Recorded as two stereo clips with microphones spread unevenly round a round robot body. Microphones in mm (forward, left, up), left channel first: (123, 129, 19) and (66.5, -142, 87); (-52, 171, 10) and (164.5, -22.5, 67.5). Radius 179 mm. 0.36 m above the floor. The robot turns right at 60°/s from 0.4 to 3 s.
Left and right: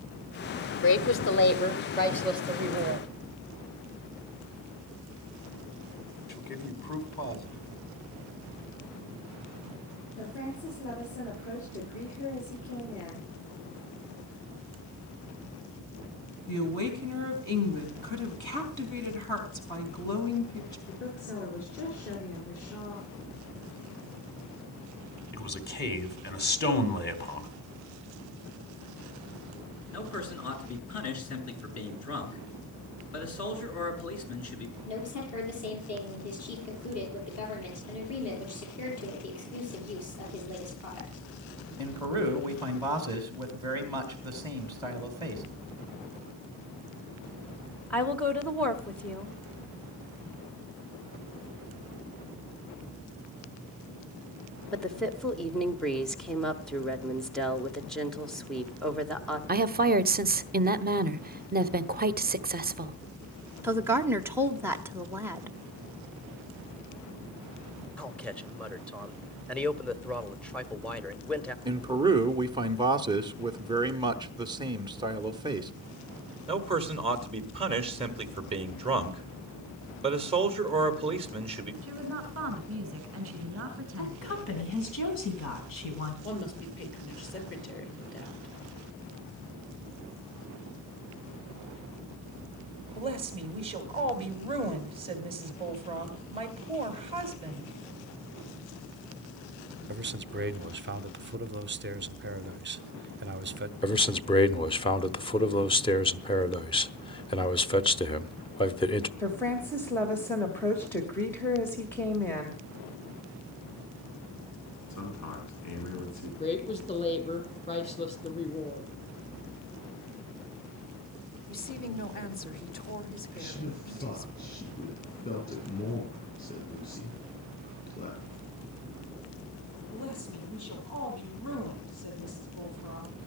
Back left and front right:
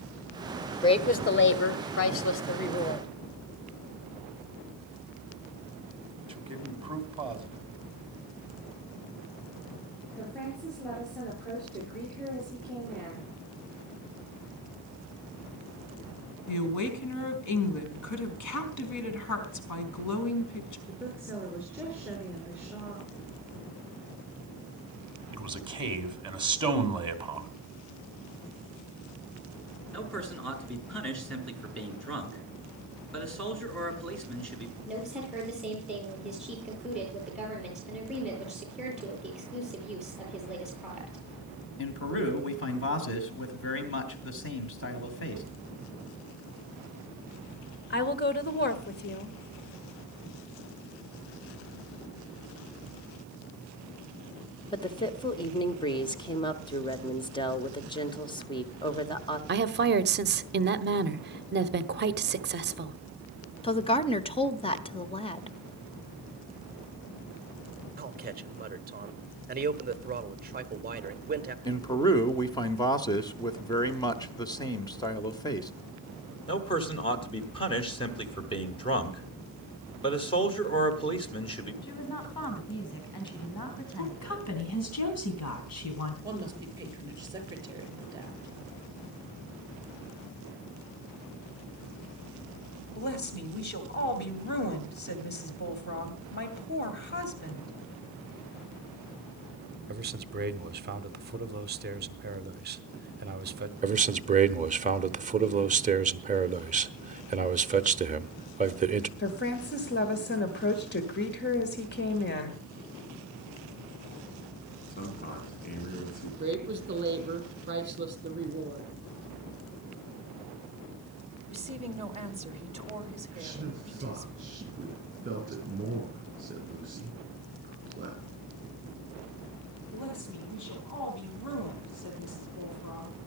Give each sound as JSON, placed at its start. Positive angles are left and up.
{"t": 0.8, "sound": "a woman speaking", "azimuth_deg": 70, "distance_m": 1.5}
{"t": 6.3, "sound": "a man speaking", "azimuth_deg": 35, "distance_m": 3.5}
{"t": 10.2, "sound": "a woman speaking", "azimuth_deg": 55, "distance_m": 10.0}
{"t": 16.5, "sound": "a woman speaking", "azimuth_deg": 150, "distance_m": 4.0}
{"t": 20.9, "sound": "a woman speaking", "azimuth_deg": 45, "distance_m": 6.5}
{"t": 25.3, "sound": "a man speaking", "azimuth_deg": 35, "distance_m": 3.5}
{"t": 29.9, "sound": "a man speaking", "azimuth_deg": 55, "distance_m": 6.0}
{"t": 34.9, "sound": "a woman speaking", "azimuth_deg": 45, "distance_m": 8.0}
{"t": 41.8, "sound": "a man speaking", "azimuth_deg": 175, "distance_m": 3.0}
{"t": 47.9, "sound": "a woman speaking", "azimuth_deg": 145, "distance_m": 1.5}
{"t": 54.7, "sound": "a woman speaking", "azimuth_deg": 135, "distance_m": 1.3}
{"t": 59.5, "sound": "a woman speaking", "azimuth_deg": -60, "distance_m": 0.9}
{"t": 63.6, "sound": "a woman speaking", "azimuth_deg": 160, "distance_m": 0.9}
{"t": 68.0, "sound": "a man speaking", "azimuth_deg": 15, "distance_m": 1.4}
{"t": 71.7, "sound": "a man speaking", "azimuth_deg": 170, "distance_m": 1.1}
{"t": 76.5, "sound": "a man speaking", "azimuth_deg": 180, "distance_m": 1.8}
{"t": 81.8, "sound": "a woman speaking", "azimuth_deg": -155, "distance_m": 3.0}
{"t": 84.0, "sound": "a woman speaking", "azimuth_deg": 115, "distance_m": 3.0}
{"t": 86.2, "sound": "a woman speaking", "azimuth_deg": 35, "distance_m": 7.0}
{"t": 93.0, "sound": "a woman speaking", "azimuth_deg": 180, "distance_m": 2.5}
{"t": 99.9, "sound": "a man speaking", "azimuth_deg": -75, "distance_m": 1.0}
{"t": 103.8, "sound": "a man speaking", "azimuth_deg": 25, "distance_m": 1.3}
{"t": 109.2, "sound": "a woman speaking", "azimuth_deg": 145, "distance_m": 1.7}
{"t": 114.9, "sound": "a man speaking", "azimuth_deg": 85, "distance_m": 4.0}
{"t": 116.4, "sound": "a woman speaking", "azimuth_deg": 15, "distance_m": 5.5}
{"t": 121.5, "sound": "a woman speaking", "azimuth_deg": 30, "distance_m": 2.0}
{"t": 123.3, "sound": "a man speaking", "azimuth_deg": 20, "distance_m": 6.5}
{"t": 129.9, "sound": "a woman speaking", "azimuth_deg": 125, "distance_m": 9.5}